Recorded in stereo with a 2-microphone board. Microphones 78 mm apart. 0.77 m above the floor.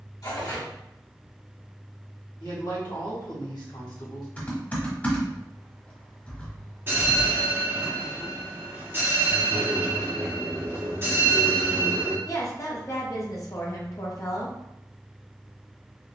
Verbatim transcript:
He had liked all police constables. Yes, that was bad business for him, poor fellow.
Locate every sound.
0.2 s tearing paper: 60° left (ahead or behind), 1.9 m
2.4 s a man speaking: 75° left (ahead or behind), 1.8 m
4.4 s typing on a keyboard: 20° left (ahead or behind), 1.3 m
6.9 s a bell: 30° right (ahead or behind), 1.3 m
12.3 s a woman speaking: 45° left (ahead or behind), 0.8 m